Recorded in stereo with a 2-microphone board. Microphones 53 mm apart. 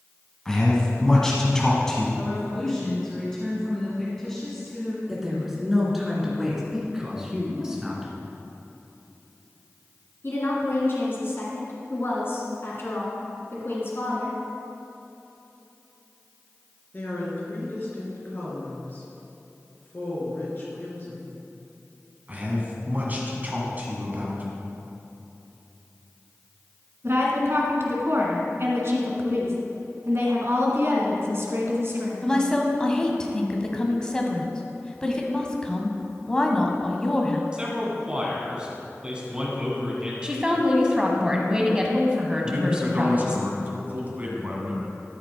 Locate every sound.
0.5 s a man speaking: 10° left (ahead or behind), 1.3 m
2.2 s a woman speaking: 10° left (ahead or behind), 2.0 m
5.1 s a woman speaking: centre (ahead or behind), 2.5 m
6.7 s a man speaking: 10° right (ahead or behind), 2 m
10.2 s a woman speaking: 45° left (ahead or behind), 1.9 m
16.9 s a woman speaking: 45° left (ahead or behind), 3 m
22.3 s a man speaking: 30° right (ahead or behind), 1.9 m
27.0 s a woman speaking: 55° right (ahead or behind), 1.7 m
32.2 s a woman speaking: 15° left (ahead or behind), 1.0 m
37.5 s a man speaking: 15° right (ahead or behind), 2.0 m
40.2 s a woman speaking: 15° right (ahead or behind), 1.1 m
42.4 s a man speaking: 35° right (ahead or behind), 1.8 m